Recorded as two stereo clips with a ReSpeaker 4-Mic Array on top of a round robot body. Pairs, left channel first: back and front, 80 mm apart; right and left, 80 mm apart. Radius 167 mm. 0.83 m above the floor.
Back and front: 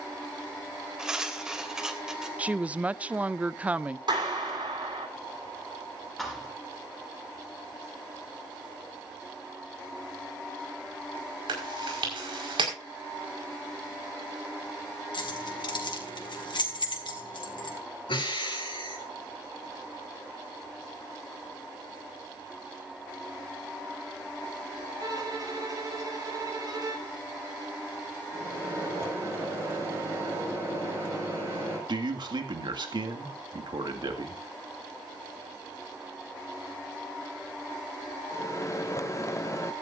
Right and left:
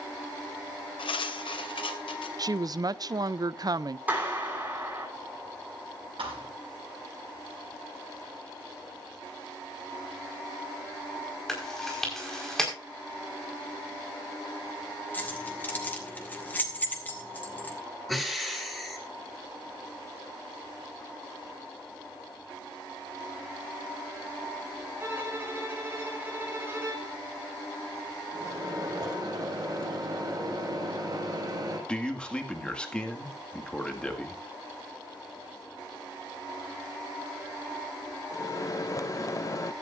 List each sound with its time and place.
1.0 s cutlery clinking: 85° right, 1.1 m
2.4 s a woman speaking: 70° left, 0.6 m
4.1 s a clap: 20° left, 10 m
6.2 s a thud: 90° left, 1.9 m
11.5 s chewing: 5° right, 5 m
15.1 s keys jangling: 160° right, 2 m
18.1 s breathing: 175° right, 3 m
25.0 s a violin: 30° left, 4 m
28.3 s a microwave: 55° left, 6.5 m
31.9 s a man speaking: 10° right, 2 m
38.3 s a microwave: 135° right, 0.5 m